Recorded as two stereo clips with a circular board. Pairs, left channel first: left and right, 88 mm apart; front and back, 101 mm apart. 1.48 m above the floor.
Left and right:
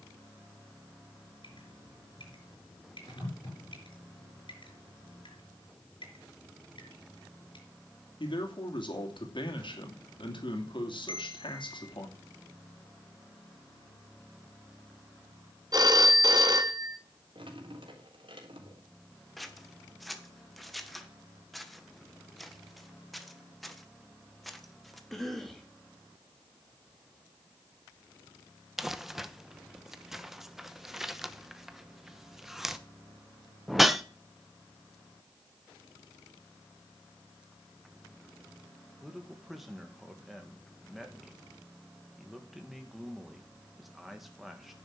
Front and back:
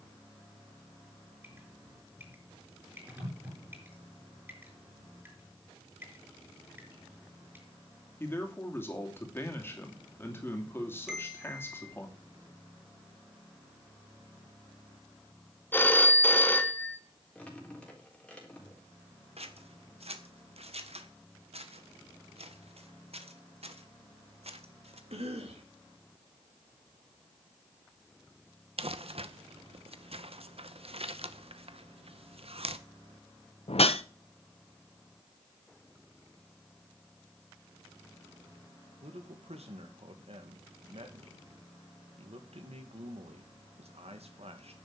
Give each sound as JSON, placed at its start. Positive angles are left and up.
{"t": 1.4, "sound": "dripping", "azimuth_deg": 110, "distance_m": 7.0}
{"t": 8.2, "sound": "a man speaking", "azimuth_deg": 70, "distance_m": 3.0}
{"t": 11.1, "sound": "a bell", "azimuth_deg": 95, "distance_m": 2.5}
{"t": 15.7, "sound": "a phone ringing", "azimuth_deg": -65, "distance_m": 1.2}
{"t": 17.4, "sound": "dripping", "azimuth_deg": -80, "distance_m": 3.5}
{"t": 19.4, "sound": "scissors", "azimuth_deg": 180, "distance_m": 1.4}
{"t": 25.1, "sound": "a cough", "azimuth_deg": 175, "distance_m": 2.5}
{"t": 28.8, "sound": "crumpling", "azimuth_deg": -175, "distance_m": 0.9}
{"t": 33.7, "sound": "a whoosh", "azimuth_deg": 0, "distance_m": 0.9}
{"t": 39.0, "sound": "a man speaking", "azimuth_deg": 180, "distance_m": 2.0}